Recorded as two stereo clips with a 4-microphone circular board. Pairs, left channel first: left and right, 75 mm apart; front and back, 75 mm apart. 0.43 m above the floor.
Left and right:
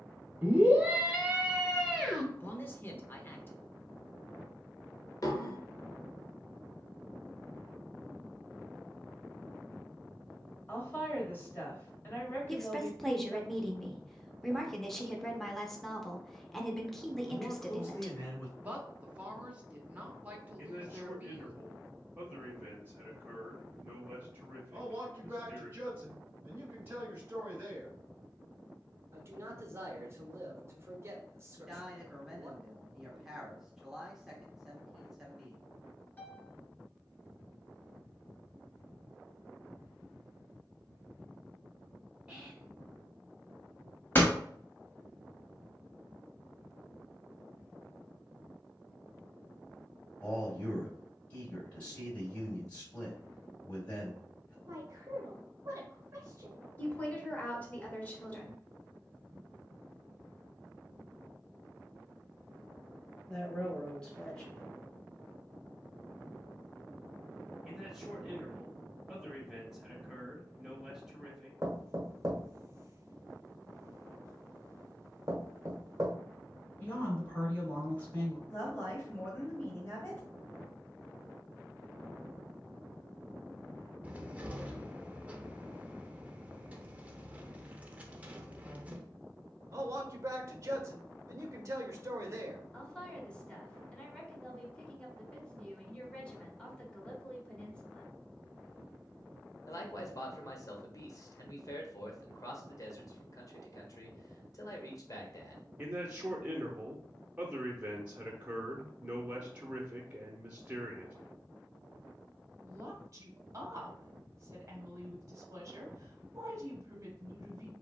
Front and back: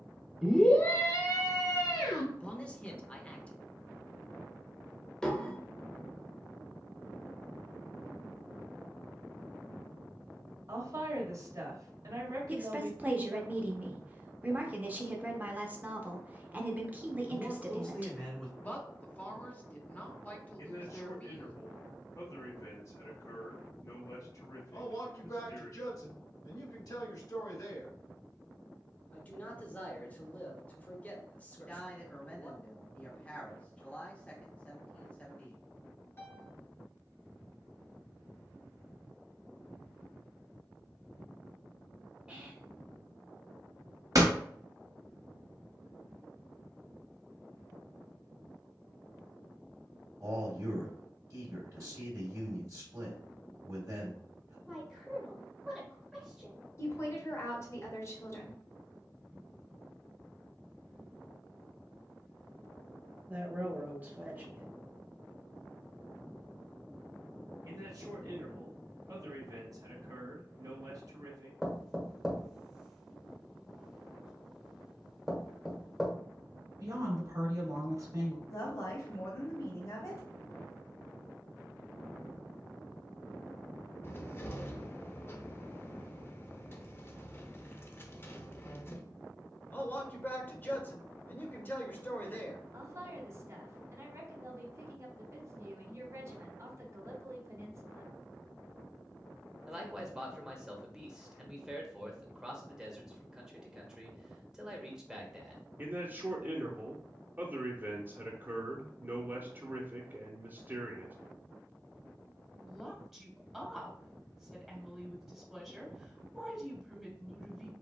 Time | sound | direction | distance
0.4 | a scream | 105° right | 0.8 m
2.3 | a man speaking | 60° left | 0.8 m
5.2 | dishes clattering | 75° left | 0.9 m
10.7 | a woman speaking | 145° left | 1.8 m
12.5 | a woman speaking | 170° left | 0.7 m
17.3 | a man speaking | 70° left | 1.5 m
18.6 | a woman speaking | 40° right | 0.9 m
20.6 | a man speaking | 30° right | 1.9 m
24.7 | a man speaking | 25° right | 2 m
29.1 | a man speaking | 55° right | 0.9 m
31.6 | a man speaking | 20° right | 0.9 m
36.2 | a piano | 35° left | 1.2 m
42.3 | whispering | 125° right | 1.1 m
44.1 | a door slam | 150° left | 1.5 m
50.2 | a man speaking | 160° left | 2 m
54.7 | a woman speaking | 85° right | 1.0 m
56.8 | a woman speaking | 30° left | 1.3 m
63.3 | a man speaking | 150° left | 0.9 m
67.7 | a man speaking | straight behind | 2.5 m
71.6 | knocking | 95° right | 0.9 m
76.8 | a woman speaking | 155° left | 2 m
78.5 | a woman speaking | 25° left | 1.5 m
84.0 | a cupboard door | 30° right | 0.6 m
89.7 | a man speaking | 55° right | 1.1 m
92.7 | a woman speaking | 160° left | 1.4 m
99.7 | a man speaking | 100° left | 1.2 m
105.8 | a man speaking | 145° right | 0.8 m
112.6 | a woman speaking | 85° right | 1.2 m